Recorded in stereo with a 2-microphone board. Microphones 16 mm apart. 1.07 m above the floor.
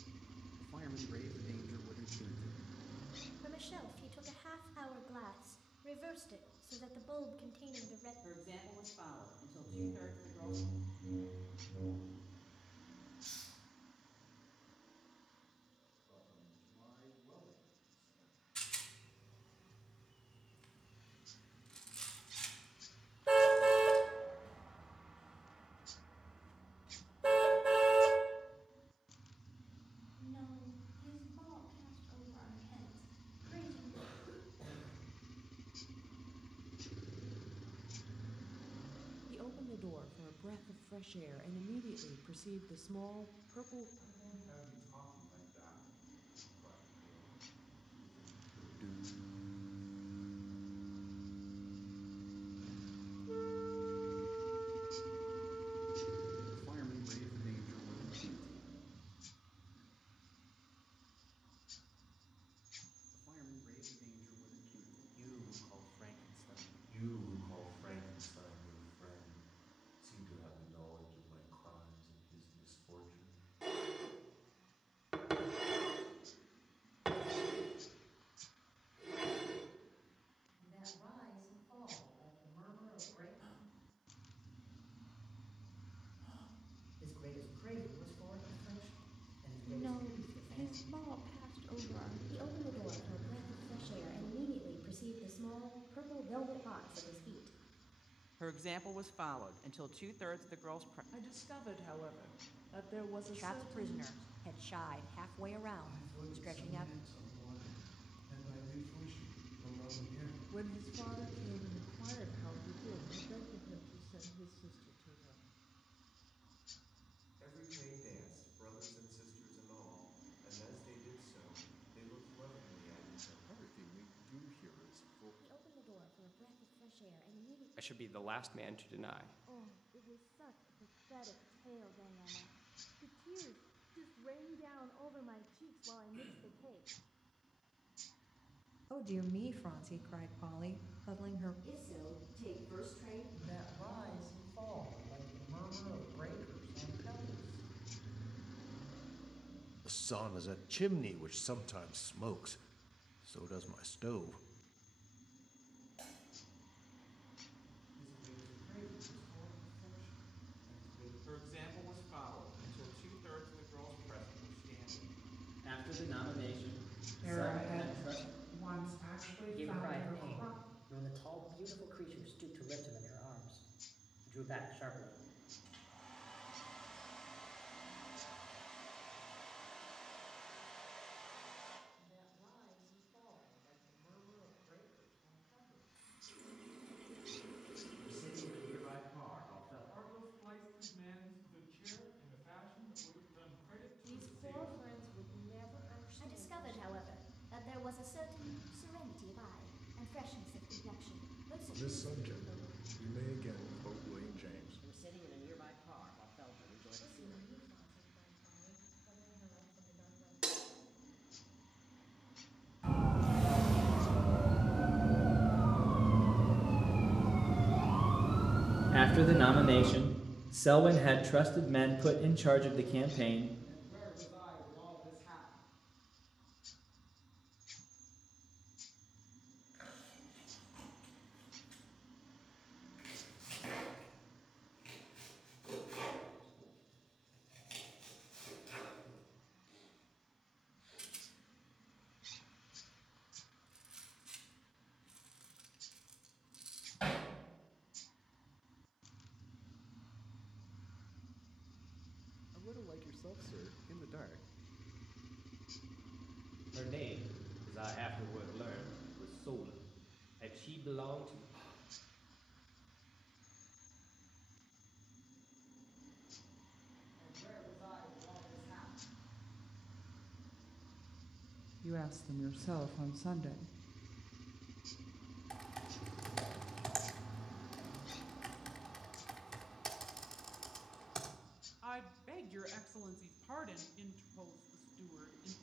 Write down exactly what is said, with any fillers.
The firemen braved the danger with enthusiasm. From a shelf, he took a half-hour glass, reversed it so that the bulb containing the red... Her example was followed until two-thirds of the girls... The door for a breath of fresh air and immediately perceived the small purple. Firemen braved the danger with enthusiasm. Firemen braved the danger with enthusiasm. You who call Frankenstein. You who call Frankenstein your friend. Seem to have the knowledge of my crimes and his misfortune. That rise and fall like the murmur of great. His greatest craving was for affection, and his greatest no, his ball passed over. He opened the door for a breath of fresh air and immediately perceived the small purple velvet box at his feet. Her example was followed until two-thirds of the girls... Pre- I discovered, however, that there was a trapped certain... prisoner had shied halfway around, stretching out... And I did wish you again. When his father came and inquired how he did, I begged him to send his sister to him. Every day danced, brothers and sisters and all, and as they did so, they looked lovingly at each other. Everything we do here is full. He opened the door for a breath of fresh air and immediately... I should be the last man to deny. Oh, it was such a pathetic tale, Diana. The tears just rained down over my cheeks while I mixed the cake. Oh, dear me, Francie, cried Polly, huddling her... If so, take first train. That rise and fall like the murmur of breakers on pebbles. The sun is a chimney which sometimes smokes. So does my stove. Her example was followed until two-thirds of the girls present were standing. After the nomination, Sarah had once actually gave a cry of pain when the tall, beautiful creature stooped to lift him in her arms. He drew back sharply. I discovered, however, that there was a certain serenity of eye and freshness of complexion. This subject, you may again quote William James. He was sitting in a nearby car while Felton enjoyed the scenery. After the nomination, Selwyn had trusted men put in charge of the campaign. A little like yourself, sir, in the dark. Her name, as I afterward learned, was Sola, and she belonged to... And where was I when all this happened? You asked them yourself on Sunday. I beg your excellency's pardon, interposed the steward.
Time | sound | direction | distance
0.6 | a man speaking | 70° right (ahead or behind) | 1.2 m
3.4 | a woman speaking | 10° right (ahead or behind) | 1.4 m
8.2 | a woman speaking | 50° left (ahead or behind) | 1.9 m
9.7 | a whoosh | 80° left | 3.5 m
13.2 | a hiss | 55° left (ahead or behind) | 5 m
16.1 | a man speaking | 30° left (ahead or behind) | 7.5 m
18.6 | a rattle | 50° left (ahead or behind) | 1.8 m
23.3 | a car horn | 55° right (ahead or behind) | 2.5 m
30.2 | a woman speaking | 75° left (ahead or behind) | 4 m
33.9 | a cough | 75° left (ahead or behind) | 4 m
39.3 | a woman speaking | 30° right (ahead or behind) | 0.9 m
44.0 | a man speaking | 15° left (ahead or behind) | 4.5 m
48.8 | singing | 40° left (ahead or behind) | 0.5 m
53.3 | a flute | 60° left (ahead or behind) | 1.9 m
56.5 | a man speaking | 70° left (ahead or behind) | 1.7 m
63.1 | a man speaking | 60° right (ahead or behind) | 2.5 m
65.1 | a man speaking | 40° left (ahead or behind) | 1.4 m
66.9 | a man speaking | 65° left (ahead or behind) | 5.5 m
73.6 | dishes clattering | 10° right (ahead or behind) | 1.5 m
80.6 | a woman speaking | 20° left (ahead or behind) | 7 m
83.4 | a gasp | 30° left (ahead or behind) | 3 m
87.0 | a man speaking | 15° left (ahead or behind) | 5 m
89.7 | a woman speaking | 45° right (ahead or behind) | 1.2 m
92.3 | a woman speaking | 55° left (ahead or behind) | 2 m
98.4 | a woman speaking | 55° right (ahead or behind) | 0.6 m
101.1 | a woman speaking | 15° left (ahead or behind) | 0.9 m
103.2 | a woman speaking | 45° left (ahead or behind) | 0.7 m
105.8 | a man speaking | 30° left (ahead or behind) | 4.5 m
110.5 | a woman speaking | 20° left (ahead or behind) | 0.9 m
117.4 | a man speaking | 15° left (ahead or behind) | 4.5 m
123.5 | a man speaking | 20° right (ahead or behind) | 1.1 m
125.4 | a woman speaking | 20° right (ahead or behind) | 1.2 m
127.8 | a man speaking | 10° right (ahead or behind) | 0.6 m
129.5 | a woman speaking | 40° right (ahead or behind) | 0.6 m
136.1 | throat clearing | 45° left (ahead or behind) | 8.5 m
138.9 | a woman speaking | 5° right (ahead or behind) | 1.0 m
141.6 | a woman speaking | 50° left (ahead or behind) | 9.5 m
143.3 | a woman speaking | 10° left (ahead or behind) | 4.5 m
149.8 | a man speaking | 40° left (ahead or behind) | 0.5 m
156.0 | breaking glass | 70° left (ahead or behind) | 6.5 m
158.0 | a man speaking | 30° left (ahead or behind) | 6 m
161.2 | a woman speaking | 30° left (ahead or behind) | 3.5 m
165.6 | a man speaking | 25° left (ahead or behind) | 2 m
167.2 | a woman speaking | 35° left (ahead or behind) | 7 m
169.5 | a man speaking | 60° left (ahead or behind) | 2.5 m
175.6 | a hair dryer | 65° left (ahead or behind) | 3 m
182.0 | a woman speaking | 20° left (ahead or behind) | 4.5 m
185.9 | a running tap | 65° right (ahead or behind) | 1.7 m
188.0 | a man speaking | 60° left (ahead or behind) | 9 m
189.9 | a man speaking | 65° left (ahead or behind) | 8.5 m
194.0 | a woman speaking | 85° left | 2.5 m
196.2 | a woman speaking | 5° left (ahead or behind) | 1.3 m
201.7 | a man speaking | 25° right (ahead or behind) | 1.1 m
204.8 | a man speaking | 75° right (ahead or behind) | 1.3 m
207.0 | a woman speaking | 5° right (ahead or behind) | 3.5 m
210.4 | breaking glass | 80° right | 3.5 m
212.8 | a siren | 35° left (ahead or behind) | 8.5 m
218.9 | a man speaking | 5° right (ahead or behind) | 0.9 m
223.7 | a woman speaking | 60° left (ahead or behind) | 6.5 m
229.7 | chewing | 80° left | 5 m
233.0 | chopping | 60° left (ahead or behind) | 5.5 m
239.7 | a squeak | 65° left (ahead or behind) | 7.5 m
241.0 | a rattle | 40° right (ahead or behind) | 1.5 m
247.0 | hammering | 75° left (ahead or behind) | 6 m
252.5 | a man speaking | 40° left (ahead or behind) | 0.8 m
256.8 | a man speaking | 40° right (ahead or behind) | 1.1 m
261.5 | whispering | 5° left (ahead or behind) | 1.4 m
267.2 | a woman speaking | 65° left (ahead or behind) | 6.5 m
271.8 | a woman speaking | 35° right (ahead or behind) | 0.5 m
275.5 | typing on a keyboard | 45° left (ahead or behind) | 1.3 m
281.8 | a woman speaking | 30° right (ahead or behind) | 1.0 m